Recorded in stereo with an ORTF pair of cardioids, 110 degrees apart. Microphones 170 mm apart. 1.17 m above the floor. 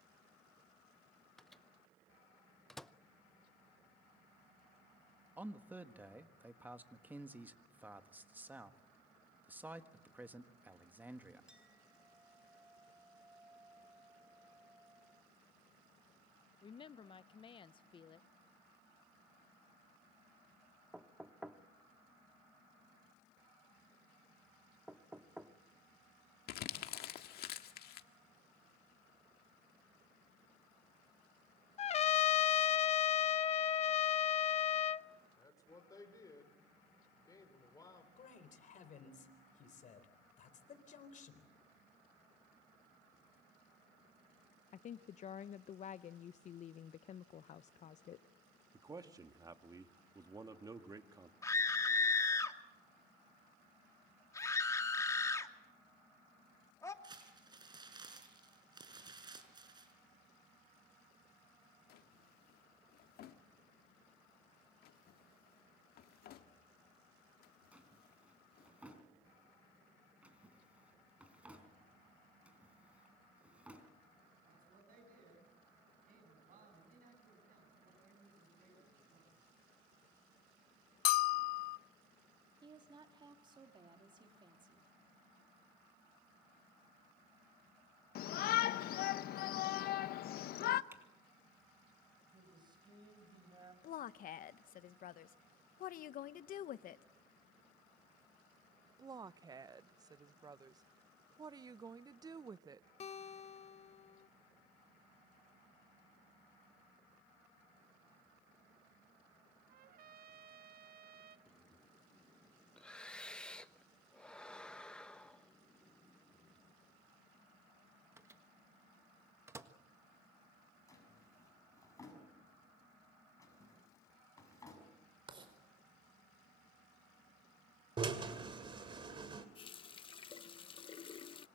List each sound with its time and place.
1.4 s a microwave: 5° left, 0.7 m
5.4 s a man speaking: 10° right, 1.5 m
11.5 s a clink: 5° right, 5 m
16.6 s a woman speaking: 30° left, 0.7 m
20.9 s knocking: 5° right, 1.3 m
26.5 s crumpling: 70° left, 1.6 m
31.8 s a trumpet: 40° left, 0.8 m
35.4 s a man speaking: 20° left, 5 m
38.2 s a man speaking: 50° left, 4 m
44.7 s a woman speaking: 45° left, 0.6 m
48.7 s a man speaking: 20° right, 1.6 m
51.4 s a scream: 20° left, 2.5 m
57.0 s crumpling: 25° right, 4.5 m
61.9 s a drawer: 70° left, 1.4 m
67.7 s a drawer: 5° right, 4 m
74.4 s a man speaking: 50° right, 9 m
81.0 s a bell: 65° left, 0.6 m
82.6 s a woman speaking: 30° right, 3 m
88.2 s a shout: 65° left, 1.1 m
90.9 s typing on a keyboard: 15° right, 2.5 m
92.3 s a woman speaking: 25° right, 5.5 m
93.8 s a woman speaking: 55° left, 0.9 m
99.0 s a woman speaking: 25° right, 0.6 m
103.0 s a guitar: 40° left, 0.6 m
109.7 s a trumpet: 65° right, 1.2 m
111.5 s breathing: 5° left, 1.0 m
118.2 s a microwave: 15° right, 1.5 m
120.9 s a drawer: 20° left, 6.5 m
125.3 s writing: 30° right, 4.5 m
128.0 s a drill: 30° right, 2.5 m
129.6 s a running tap: 30° left, 0.6 m